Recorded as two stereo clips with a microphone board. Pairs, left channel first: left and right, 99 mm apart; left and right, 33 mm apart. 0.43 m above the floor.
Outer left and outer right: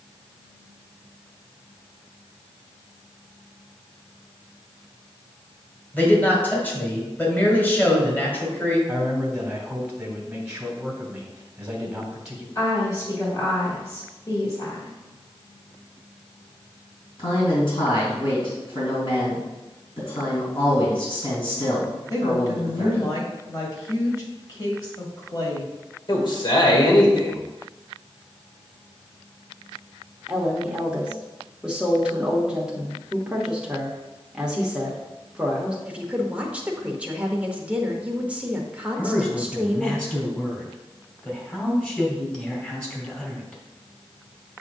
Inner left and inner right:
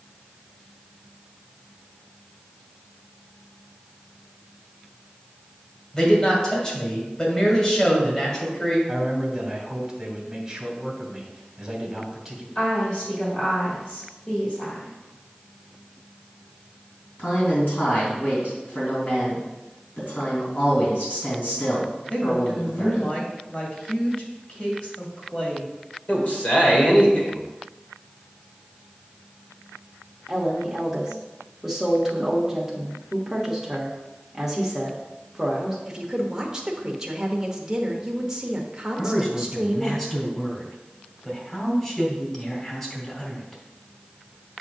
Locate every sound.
5.9 s a man speaking: 20° left (ahead or behind), 1.8 m
8.9 s a man speaking: 10° right (ahead or behind), 1.5 m
12.6 s a woman speaking: 30° left (ahead or behind), 1.9 m
17.2 s a man speaking: 60° left (ahead or behind), 3 m
22.1 s a woman speaking: 40° left (ahead or behind), 2 m
26.1 s a man speaking: 50° left (ahead or behind), 1.8 m
30.3 s a woman speaking: 10° right (ahead or behind), 1.0 m
35.9 s a woman speaking: 15° right (ahead or behind), 0.9 m
39.0 s a man speaking: 15° left (ahead or behind), 2.5 m